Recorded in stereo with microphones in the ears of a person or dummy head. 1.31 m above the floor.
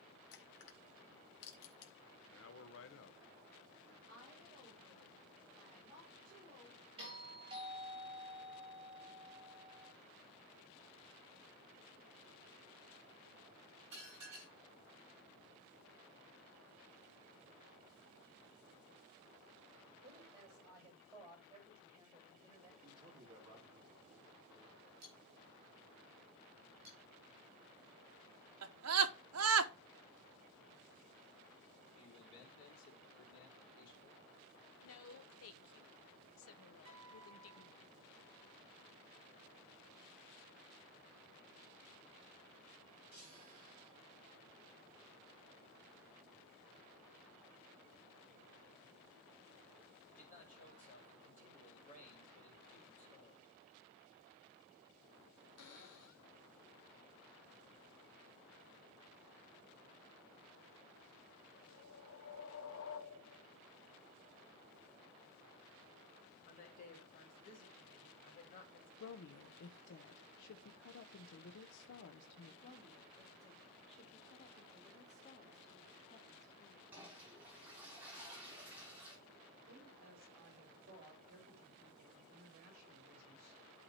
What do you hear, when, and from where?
0.3 s crushing: 55° left (ahead or behind), 2 m
2.3 s a man speaking: 70° left (ahead or behind), 1.0 m
4.1 s a woman speaking: 25° right (ahead or behind), 5 m
7.0 s a doorbell: 25° right (ahead or behind), 4 m
13.9 s dishes clattering: 30° right (ahead or behind), 7.5 m
20.0 s a woman speaking: 20° right (ahead or behind), 6.5 m
22.8 s a man speaking: 25° right (ahead or behind), 4 m
25.0 s a bell: 55° right (ahead or behind), 5 m
28.6 s a scream: 75° right (ahead or behind), 0.9 m
32.0 s a man speaking: 75° left (ahead or behind), 3 m
34.8 s a woman speaking: 75° left (ahead or behind), 0.8 m
36.9 s a guitar: 30° right (ahead or behind), 5 m
43.1 s a chime: 35° right (ahead or behind), 6.5 m
50.1 s a man speaking: 45° left (ahead or behind), 3 m
55.6 s a cupboard door: 65° left (ahead or behind), 1.6 m
61.5 s a whoosh: 75° left (ahead or behind), 1.1 m
66.5 s a woman speaking: 45° left (ahead or behind), 2 m
69.0 s a woman speaking: 65° left (ahead or behind), 0.6 m
72.6 s a woman speaking: 35° left (ahead or behind), 1.9 m
76.9 s a toilet flushing: 10° right (ahead or behind), 3 m
79.7 s a woman speaking: 45° right (ahead or behind), 3.5 m